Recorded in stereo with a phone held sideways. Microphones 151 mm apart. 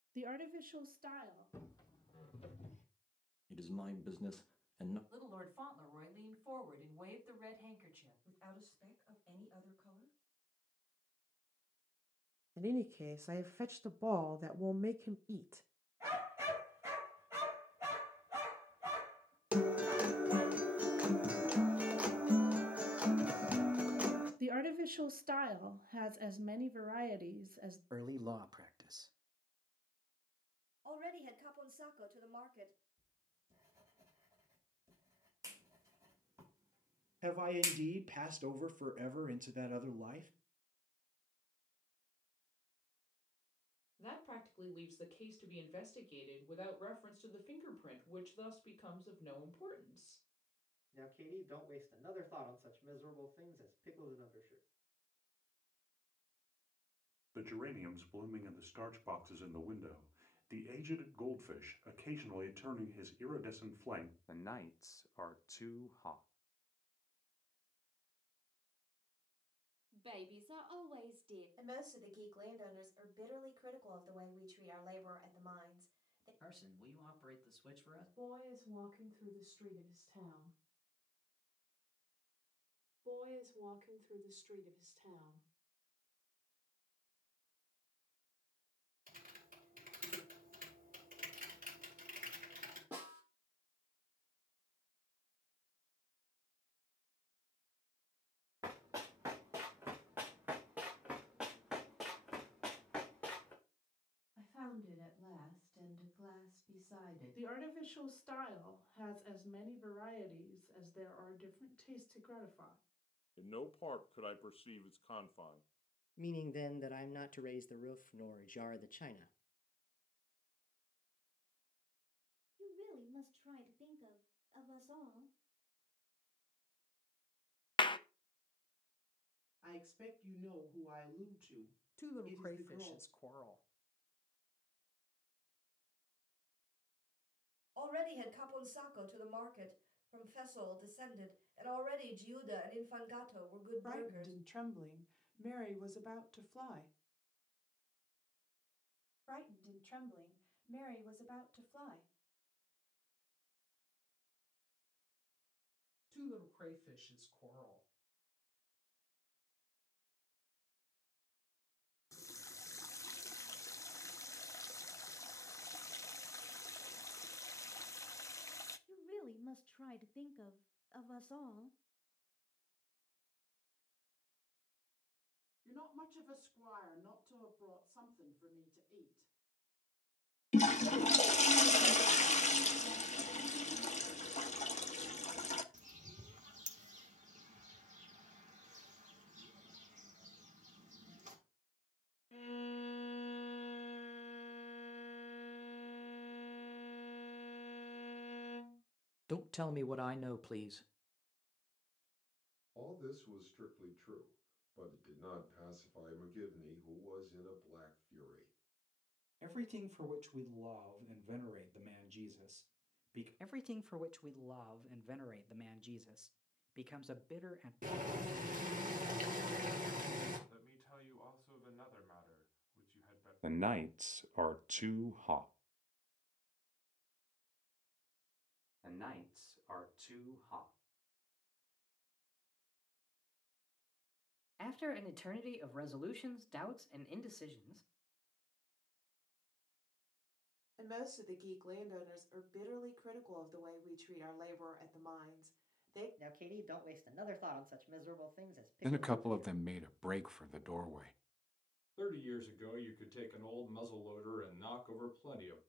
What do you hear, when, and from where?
0.1 s a woman speaking: 60° right (ahead or behind), 0.7 m; by 1.4 s 75° right (ahead or behind), 2 m
1.5 s footsteps: 20° left (ahead or behind), 1.6 m; by 2.8 s 50° left (ahead or behind), 1.5 m
3.5 s a man speaking: 5° left (ahead or behind), 1.0 m
5.1 s a woman speaking: 10° right (ahead or behind), 8 m
8.2 s a woman speaking: 5° left (ahead or behind), 5.5 m
12.6 s a woman speaking: 20° right (ahead or behind), 0.7 m
16.0 s a dog barking: 15° right (ahead or behind), 6.5 m
19.5 s a guitar: 10° right (ahead or behind), 1.4 m
24.4 s a woman speaking: 75° right (ahead or behind), 1.1 m
27.9 s a man speaking: 25° right (ahead or behind), 0.7 m
30.9 s a woman speaking: 70° right (ahead or behind), 2 m
33.0 s writing: 20° right (ahead or behind), 5 m
35.4 s a clap: 25° right (ahead or behind), 2.5 m
37.2 s a man speaking: 60° right (ahead or behind), 1.1 m
44.0 s a woman speaking: 30° left (ahead or behind), 2 m
50.9 s a man speaking: 15° right (ahead or behind), 8 m
57.4 s a man speaking: 20° right (ahead or behind), 2 m
64.3 s a man speaking: 20° left (ahead or behind), 0.8 m
69.9 s a woman speaking: 40° right (ahead or behind), 1.9 m
71.6 s a woman speaking: 25° right (ahead or behind), 4 m
76.4 s a man speaking: centre (ahead or behind), 7 m
78.2 s a woman speaking: 25° right (ahead or behind), 3.5 m
83.0 s a woman speaking: 55° right (ahead or behind), 3 m
89.1 s typing on a keyboard: 70° right (ahead or behind), 3 m
92.9 s a snare drum: 10° right (ahead or behind), 7.5 m
98.6 s running footsteps: 25° right (ahead or behind), 4.5 m; by 103.6 s 10° left (ahead or behind), 3.5 m
104.4 s a woman speaking: centre (ahead or behind), 4 m
107.3 s a woman speaking: 10° left (ahead or behind), 3.5 m
113.4 s a man speaking: 40° left (ahead or behind), 0.8 m
116.2 s a man speaking: 65° left (ahead or behind), 0.6 m
122.6 s a woman speaking: 45° right (ahead or behind), 3 m
127.8 s a clap: 30° left (ahead or behind), 0.6 m
129.6 s a woman speaking: 10° right (ahead or behind), 6 m
132.0 s a woman speaking: 15° left (ahead or behind), 0.9 m
137.8 s a woman speaking: 60° right (ahead or behind), 3 m
143.8 s a woman speaking: centre (ahead or behind), 1.9 m
149.3 s a woman speaking: 10° left (ahead or behind), 4.5 m
156.1 s a woman speaking: centre (ahead or behind), 4.5 m
162.1 s a running tap: 20° left (ahead or behind), 0.6 m
168.9 s a woman speaking: 10° left (ahead or behind), 1.2 m
175.7 s a woman speaking: 10° right (ahead or behind), 8 m
180.5 s a toilet flushing: 50° left (ahead or behind), 0.8 m
185.7 s a bird: 55° right (ahead or behind), 1.8 m
192.3 s a violin: 45° left (ahead or behind), 0.6 m
199.3 s a woman speaking: centre (ahead or behind), 0.5 m
202.8 s a man speaking: centre (ahead or behind), 4 m
209.4 s a man speaking: 50° right (ahead or behind), 2 m
213.4 s a man speaking: 5° right (ahead or behind), 0.9 m
217.8 s boiling: 65° right (ahead or behind), 1.9 m
220.5 s a man speaking: 10° left (ahead or behind), 6.5 m
223.4 s a man speaking: 55° right (ahead or behind), 0.6 m
228.8 s a man speaking: 5° right (ahead or behind), 7 m
234.6 s a man speaking: 5° left (ahead or behind), 1.8 m
240.8 s a woman speaking: 25° right (ahead or behind), 3 m
246.2 s a man speaking: 65° right (ahead or behind), 1.5 m
248.8 s a man speaking: 5° right (ahead or behind), 0.6 m
252.0 s a man speaking: 25° left (ahead or behind), 3.5 m